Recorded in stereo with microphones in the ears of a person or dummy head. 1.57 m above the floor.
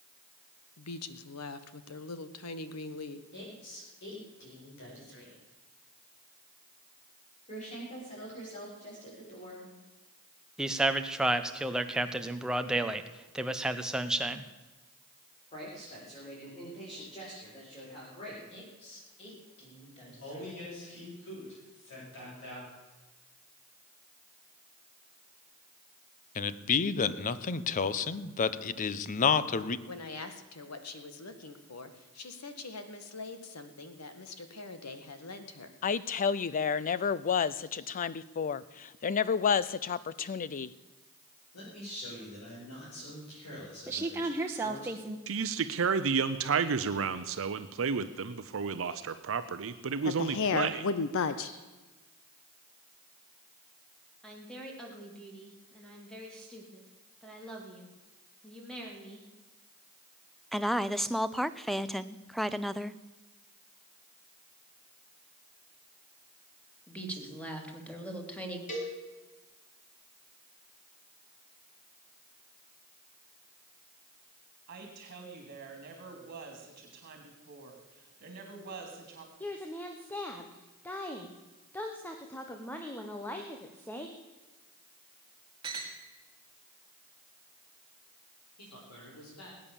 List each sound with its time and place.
0.8 s a woman speaking: 90° left, 1.2 m
3.3 s a woman speaking: 60° left (ahead or behind), 5 m
7.5 s a woman speaking: 35° left (ahead or behind), 6.5 m
10.6 s a man speaking: centre (ahead or behind), 0.9 m
15.5 s a man speaking: 30° left (ahead or behind), 4.5 m
18.5 s a woman speaking: 35° left (ahead or behind), 8.5 m
20.2 s a man speaking: 70° left (ahead or behind), 8 m
26.4 s a man speaking: 45° left (ahead or behind), 0.8 m
29.9 s a woman speaking: 90° left, 1.7 m
35.8 s a woman speaking: 45° left (ahead or behind), 0.5 m
41.5 s a man speaking: 85° left, 5.5 m
43.9 s a woman speaking: 10° right (ahead or behind), 1.1 m
45.3 s a man speaking: 65° right (ahead or behind), 0.8 m
50.0 s a woman speaking: 65° left (ahead or behind), 0.7 m
54.2 s a woman speaking: 5° left (ahead or behind), 2.5 m
60.5 s a woman speaking: centre (ahead or behind), 0.5 m
66.9 s a woman speaking: 5° left (ahead or behind), 3 m
68.7 s a cowbell: 40° left (ahead or behind), 3.5 m
74.7 s a woman speaking: 50° right (ahead or behind), 3 m
79.4 s a woman speaking: 10° left (ahead or behind), 1.1 m
85.6 s a clink: 20° right (ahead or behind), 2 m
88.6 s a man speaking: 80° left, 4.5 m